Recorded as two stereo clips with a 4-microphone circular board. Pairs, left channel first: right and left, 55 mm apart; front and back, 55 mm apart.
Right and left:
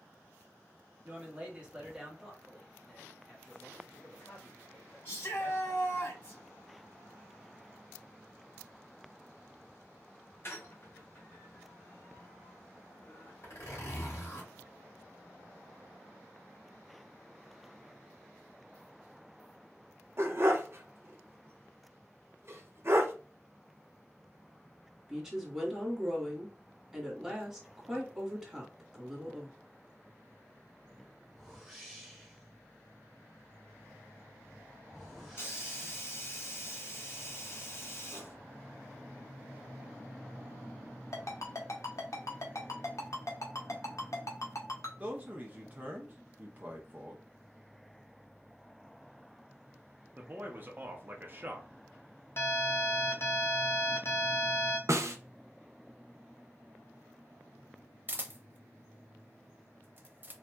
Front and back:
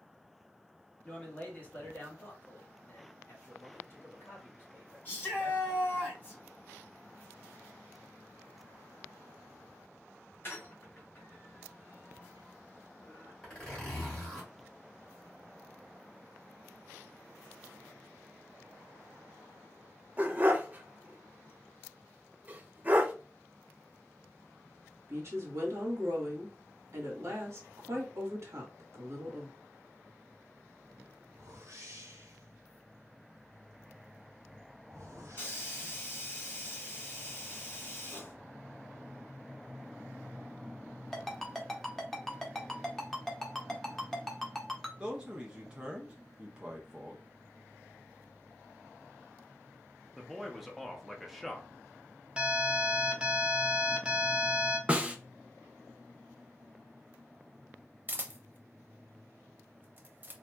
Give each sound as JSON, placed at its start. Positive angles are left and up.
{"t": 1.0, "sound": "a man speaking", "azimuth_deg": 50, "distance_m": 1.4}
{"t": 5.0, "sound": "a shout", "azimuth_deg": -45, "distance_m": 1.7}
{"t": 10.4, "sound": "a squeak", "azimuth_deg": -45, "distance_m": 1.3}
{"t": 13.4, "sound": "a zipper", "azimuth_deg": -65, "distance_m": 2.5}
{"t": 20.2, "sound": "a dog barking", "azimuth_deg": 125, "distance_m": 0.6}
{"t": 25.1, "sound": "a woman speaking", "azimuth_deg": 165, "distance_m": 1.6}
{"t": 31.4, "sound": "a whoosh", "azimuth_deg": 175, "distance_m": 1.1}
{"t": 35.3, "sound": "a hiss", "azimuth_deg": -45, "distance_m": 1.3}
{"t": 41.1, "sound": "a ringtone", "azimuth_deg": -80, "distance_m": 0.9}
{"t": 45.0, "sound": "a man speaking", "azimuth_deg": 120, "distance_m": 0.7}
{"t": 50.2, "sound": "a man speaking", "azimuth_deg": 95, "distance_m": 0.7}
{"t": 52.4, "sound": "an alarm", "azimuth_deg": -110, "distance_m": 0.9}
{"t": 54.9, "sound": "a snare drum", "azimuth_deg": 115, "distance_m": 0.5}
{"t": 58.1, "sound": "a camera shutter", "azimuth_deg": 135, "distance_m": 0.7}